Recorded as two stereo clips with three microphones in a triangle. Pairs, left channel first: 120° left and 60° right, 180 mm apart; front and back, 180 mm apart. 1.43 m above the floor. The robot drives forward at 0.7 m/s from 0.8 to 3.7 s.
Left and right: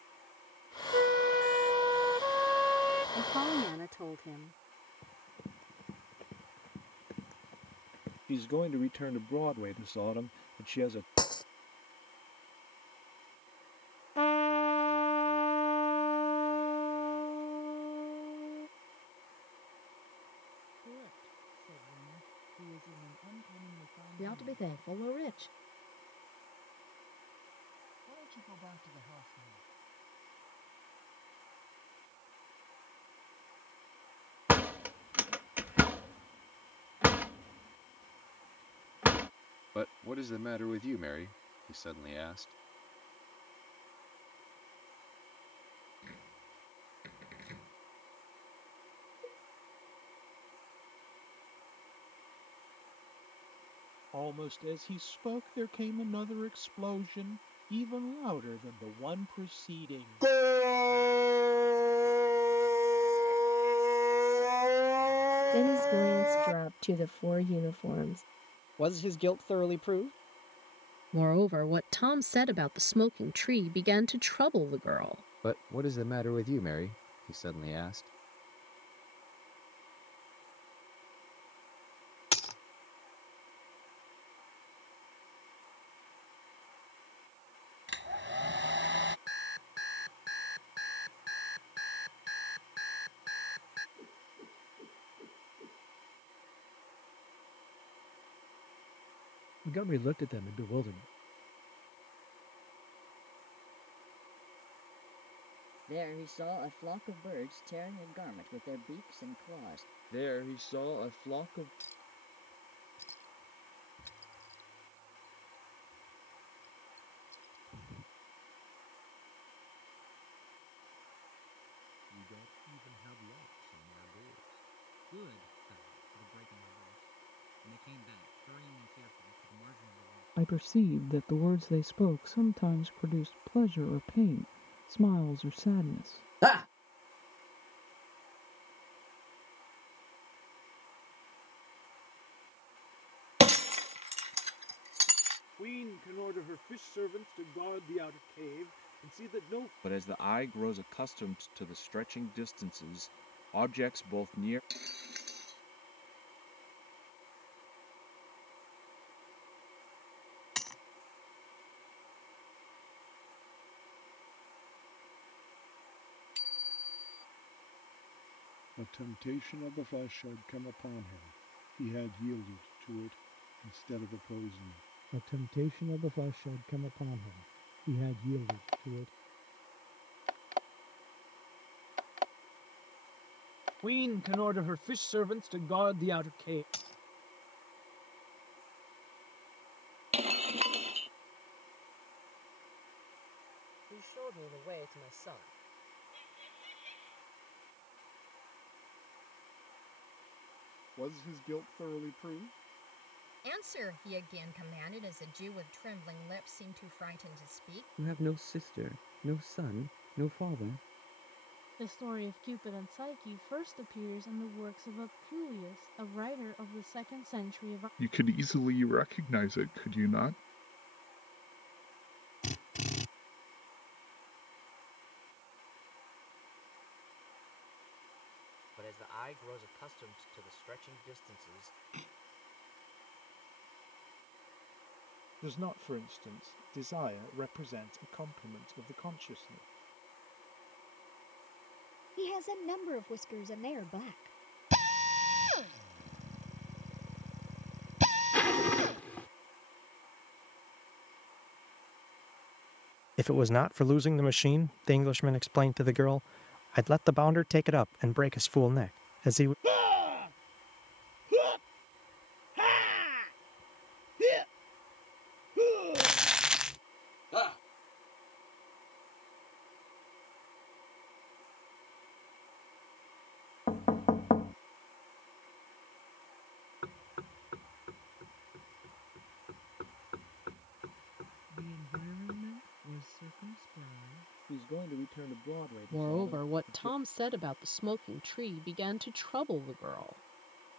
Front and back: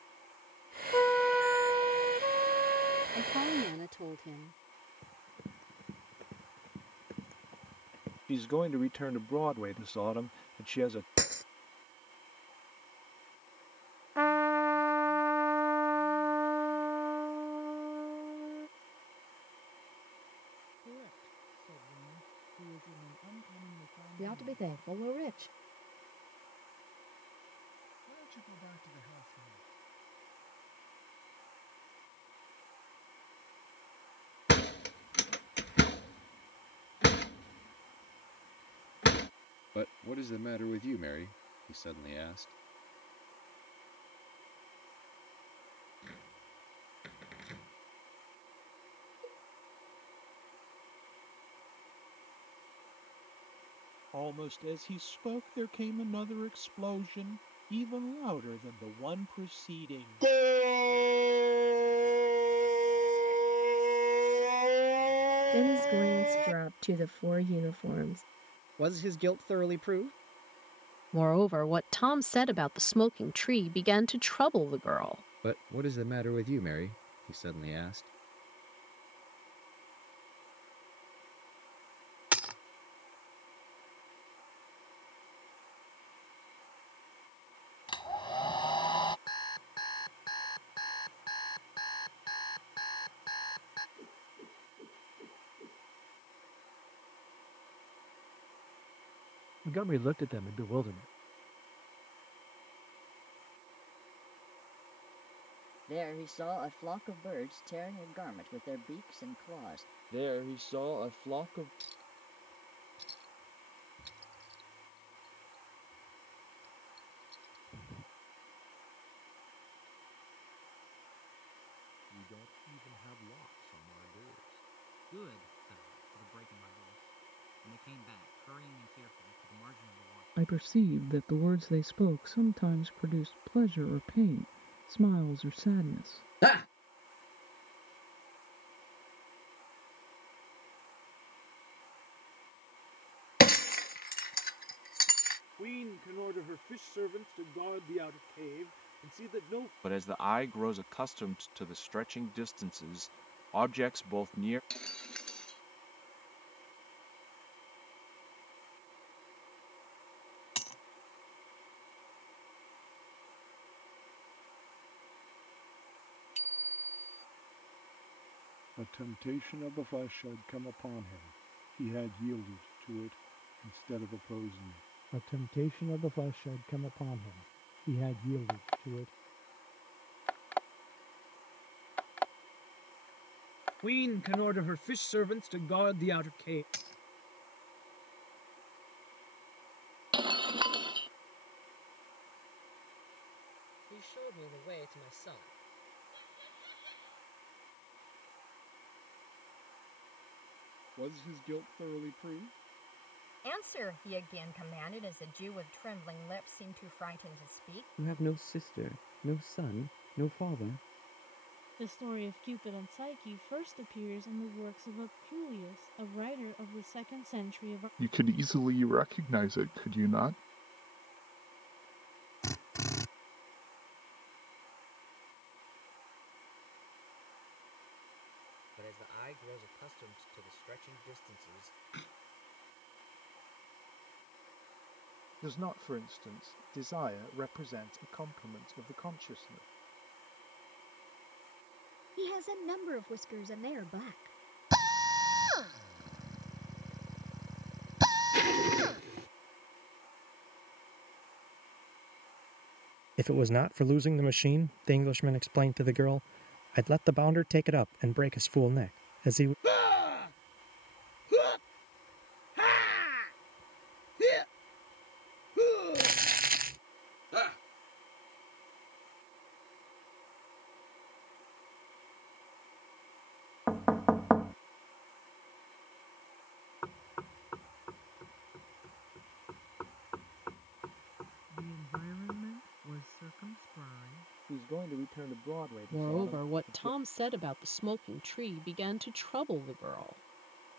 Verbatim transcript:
And Pollyanna told him. She's going to return to Broadway this autumn, and she has a... We ought to be thankful we're rich. Why don't you go back to the house now? But what is the matter with you, Mary? He suddenly asked. Almost as he spoke, there came another explosion, even louder than the one preceding. Then his glance dropped to the four uniforms. Was his guilt thoroughly proved? Moreover, what Tom said about the smoking tree began to trouble the girl. But what is the matter with you, Mary? He suddenly asked. Montgomery looked at them in bewilderment. There he saw a flock of birds tearing a garment with their beaks and claws. There he saw a flock of... We don't even have locks on our doors. Good, said I, with a break in my voice. And they came back, hurrying and fearful, to the margin of the water. I perceived that the words they spoke sometimes produced pleasure or pain, smiles or sadness. Ah! Queen can order her fish servants to guard the outer cave and see that no... But as the eye grows accustomed to the stretching distances, objects both near... A temptation of the flesh had come upon him. He had yielded to it instead of opposing it. A temptation of the flesh had come upon him. He had yielded to it. Queen can order her fish servants to guard the outer cave. He showed me the way to my son. Was his guilt thoroughly proved? Answer, he again commanded, as the Jew with trembling lips seemed too frightened to speak. You have no sister, no son, no father. The story of Cupid and Psyche first appears in the works of Apuleius, a writer of the second century of... You could easily recognize it, could you not? But as the eye grows accustomed to the stretching distances... Does not, for instance, desire represent a complement of the consciousness? He has a number of whiskers and they are black. If it was not for losing the machine, the Englishman explained to the girl, I'd let the bounder take it up and break his fool neck, as he would... The environment was circumscribed. He's going to return to Broadway. Moreover, what Tom said about the smoking tree began to trouble the girl.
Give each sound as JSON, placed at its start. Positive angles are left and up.
{"t": 0.9, "sound": "a flute", "azimuth_deg": -70}
{"t": 3.1, "sound": "a woman speaking", "azimuth_deg": -130}
{"t": 5.0, "sound": "running footsteps", "azimuth_deg": 170}
{"t": 8.3, "sound": "a man speaking", "azimuth_deg": 85}
{"t": 11.2, "sound": "breaking glass", "azimuth_deg": -175}
{"t": 14.2, "sound": "a trumpet", "azimuth_deg": 110}
{"t": 20.8, "sound": "a woman speaking", "azimuth_deg": -120}
{"t": 24.2, "sound": "a woman speaking", "azimuth_deg": 140}
{"t": 28.1, "sound": "a man speaking", "azimuth_deg": 5}
{"t": 34.5, "sound": "a door slam", "azimuth_deg": 20}
{"t": 39.8, "sound": "a man speaking", "azimuth_deg": 30}
{"t": 46.0, "sound": "a cupboard door", "azimuth_deg": -95}
{"t": 49.2, "sound": "a cowbell", "azimuth_deg": -140}
{"t": 54.1, "sound": "a man speaking", "azimuth_deg": -120}
{"t": 60.2, "sound": "a shout", "azimuth_deg": -135}
{"t": 65.5, "sound": "a woman speaking", "azimuth_deg": 180}
{"t": 68.8, "sound": "a man speaking", "azimuth_deg": 180}
{"t": 71.1, "sound": "a woman speaking", "azimuth_deg": -85}
{"t": 75.4, "sound": "a man speaking", "azimuth_deg": -170}
{"t": 82.3, "sound": "a dropped coin", "azimuth_deg": 105}
{"t": 87.9, "sound": "a hair dryer", "azimuth_deg": -65}
{"t": 89.3, "sound": "an alarm clock", "azimuth_deg": -65}
{"t": 94.0, "sound": "a whoosh", "azimuth_deg": -120}
{"t": 99.7, "sound": "a man speaking", "azimuth_deg": 100}
{"t": 105.9, "sound": "a man speaking", "azimuth_deg": -95}
{"t": 110.1, "sound": "a man speaking", "azimuth_deg": 120}
{"t": 111.8, "sound": "a clink", "azimuth_deg": -165}
{"t": 117.7, "sound": "a thud", "azimuth_deg": -80}
{"t": 122.1, "sound": "a man speaking", "azimuth_deg": -60}
{"t": 125.1, "sound": "a man speaking", "azimuth_deg": -85}
{"t": 130.4, "sound": "a woman speaking", "azimuth_deg": 175}
{"t": 136.4, "sound": "a shout", "azimuth_deg": 10}
{"t": 143.4, "sound": "breaking glass", "azimuth_deg": -15}
{"t": 145.6, "sound": "a man speaking", "azimuth_deg": 150}
{"t": 149.8, "sound": "a man speaking", "azimuth_deg": 95}
{"t": 154.7, "sound": "breaking glass", "azimuth_deg": -85}
{"t": 160.6, "sound": "a dropped coin", "azimuth_deg": 35}
{"t": 166.3, "sound": "a bicycle bell", "azimuth_deg": -50}
{"t": 168.8, "sound": "a man speaking", "azimuth_deg": 100}
{"t": 175.1, "sound": "a man speaking", "azimuth_deg": -80}
{"t": 178.5, "sound": "an alarm clock", "azimuth_deg": -75}
{"t": 183.8, "sound": "a man speaking", "azimuth_deg": 5}
{"t": 186.7, "sound": "a dropped coin", "azimuth_deg": 175}
{"t": 190.1, "sound": "breaking glass", "azimuth_deg": -115}
{"t": 193.9, "sound": "a man speaking", "azimuth_deg": 15}
{"t": 196.1, "sound": "laughter", "azimuth_deg": -110}
{"t": 201.0, "sound": "a man speaking", "azimuth_deg": -165}
{"t": 203.4, "sound": "a woman speaking", "azimuth_deg": -80}
{"t": 208.0, "sound": "a man speaking", "azimuth_deg": -35}
{"t": 211.8, "sound": "a woman speaking", "azimuth_deg": -130}
{"t": 218.0, "sound": "a man speaking", "azimuth_deg": 115}
{"t": 222.4, "sound": "a drill", "azimuth_deg": 75}
{"t": 228.8, "sound": "a man speaking", "azimuth_deg": -150}
{"t": 231.9, "sound": "a clap", "azimuth_deg": -10}
{"t": 235.4, "sound": "a man speaking", "azimuth_deg": -115}
{"t": 242.2, "sound": "a woman speaking", "azimuth_deg": 170}
{"t": 244.7, "sound": "a drill", "azimuth_deg": -110}
{"t": 248.3, "sound": "a zipper", "azimuth_deg": -160}
{"t": 253.2, "sound": "a man speaking", "azimuth_deg": -150}
{"t": 259.6, "sound": "a scream", "azimuth_deg": -15}
{"t": 265.9, "sound": "crumpling", "azimuth_deg": -145}
{"t": 267.3, "sound": "a shout", "azimuth_deg": 180}
{"t": 273.7, "sound": "knocking", "azimuth_deg": 90}
{"t": 276.8, "sound": "knocking", "azimuth_deg": -75}
{"t": 281.5, "sound": "a woman speaking", "azimuth_deg": -100}
{"t": 284.5, "sound": "a man speaking", "azimuth_deg": 110}
{"t": 285.9, "sound": "a woman speaking", "azimuth_deg": -125}